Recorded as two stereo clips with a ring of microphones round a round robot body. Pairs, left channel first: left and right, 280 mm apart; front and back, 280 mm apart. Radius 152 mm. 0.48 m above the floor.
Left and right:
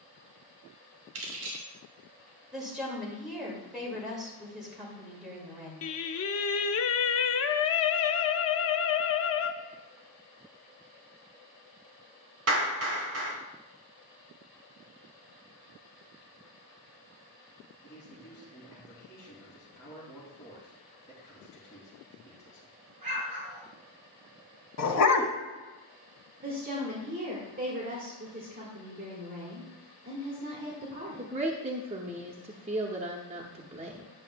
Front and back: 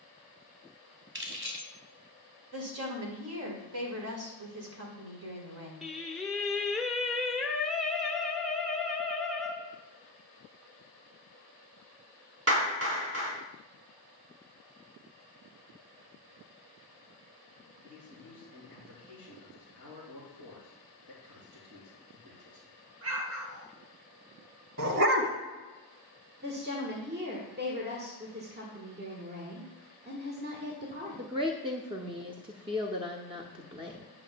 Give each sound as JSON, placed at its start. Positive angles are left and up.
{"t": 1.1, "sound": "keys jangling", "azimuth_deg": -135, "distance_m": 2.0}
{"t": 2.5, "sound": "a woman speaking", "azimuth_deg": -175, "distance_m": 2.0}
{"t": 5.8, "sound": "singing", "azimuth_deg": 90, "distance_m": 0.6}
{"t": 12.5, "sound": "a clap", "azimuth_deg": -140, "distance_m": 3.5}
{"t": 17.8, "sound": "a man speaking", "azimuth_deg": 160, "distance_m": 4.0}
{"t": 23.0, "sound": "an explosion", "azimuth_deg": -155, "distance_m": 2.0}
{"t": 24.8, "sound": "a dog barking", "azimuth_deg": 130, "distance_m": 1.0}
{"t": 26.4, "sound": "a woman speaking", "azimuth_deg": -140, "distance_m": 1.6}
{"t": 31.2, "sound": "a woman speaking", "azimuth_deg": -130, "distance_m": 0.8}